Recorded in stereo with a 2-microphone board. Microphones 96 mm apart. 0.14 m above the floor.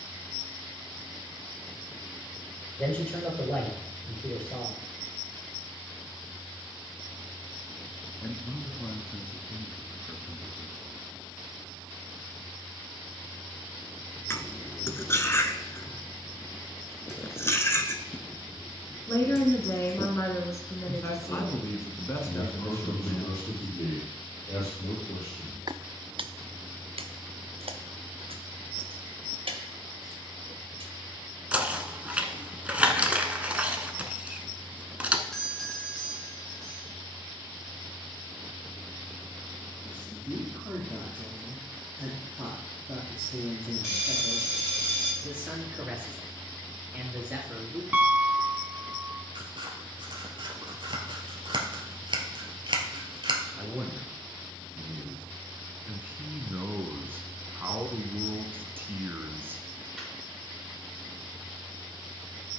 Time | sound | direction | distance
2.8 | a man speaking | 10° left (ahead or behind) | 3.5 m
8.2 | a man speaking | 15° left (ahead or behind) | 1.8 m
14.3 | cutlery clinking | 30° left (ahead or behind) | 0.9 m
19.1 | a woman speaking | 35° left (ahead or behind) | 1.8 m
20.9 | a man speaking | 30° left (ahead or behind) | 1.6 m
22.2 | a man speaking | 40° left (ahead or behind) | 4.5 m
25.7 | footsteps | 45° right (ahead or behind) | 0.6 m
31.5 | knocking | 15° right (ahead or behind) | 0.9 m
35.3 | a doorbell | 5° left (ahead or behind) | 1.7 m
39.9 | a man speaking | 5° right (ahead or behind) | 3 m
43.8 | a bell | 30° left (ahead or behind) | 5.5 m
45.2 | a man speaking | 15° right (ahead or behind) | 2.5 m
47.9 | a piano | 15° right (ahead or behind) | 0.6 m
49.4 | scissors | 55° right (ahead or behind) | 1.5 m
53.5 | a man speaking | 10° right (ahead or behind) | 1.7 m
55.9 | a man speaking | 20° right (ahead or behind) | 1.1 m
60.0 | laughter | 5° right (ahead or behind) | 4.5 m